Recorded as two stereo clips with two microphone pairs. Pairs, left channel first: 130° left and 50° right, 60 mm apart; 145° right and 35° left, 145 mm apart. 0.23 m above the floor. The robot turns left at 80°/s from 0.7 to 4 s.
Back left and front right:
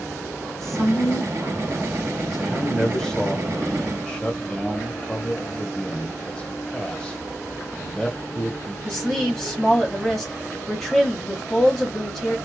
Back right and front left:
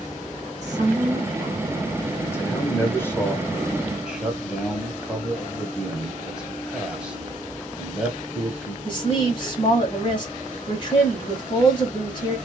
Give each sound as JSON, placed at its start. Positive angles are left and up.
{"t": 0.6, "sound": "a woman speaking", "azimuth_deg": 45, "distance_m": 1.7}
{"t": 2.3, "sound": "a man speaking", "azimuth_deg": -120, "distance_m": 1.0}
{"t": 8.8, "sound": "a woman speaking", "azimuth_deg": -160, "distance_m": 1.1}